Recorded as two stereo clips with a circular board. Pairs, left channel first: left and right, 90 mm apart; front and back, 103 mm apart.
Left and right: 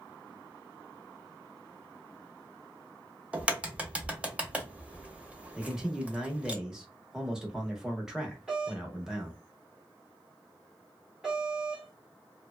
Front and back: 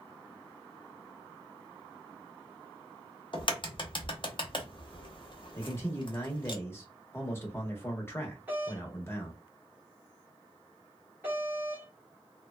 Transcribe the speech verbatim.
They continued nine days, almost upon their former track, when outward bound.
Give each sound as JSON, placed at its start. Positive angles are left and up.
{"t": 3.3, "sound": "a crack", "azimuth_deg": -15, "distance_m": 0.6}
{"t": 5.5, "sound": "a man speaking", "azimuth_deg": -15, "distance_m": 0.9}
{"t": 8.5, "sound": "a doorbell", "azimuth_deg": -150, "distance_m": 1.3}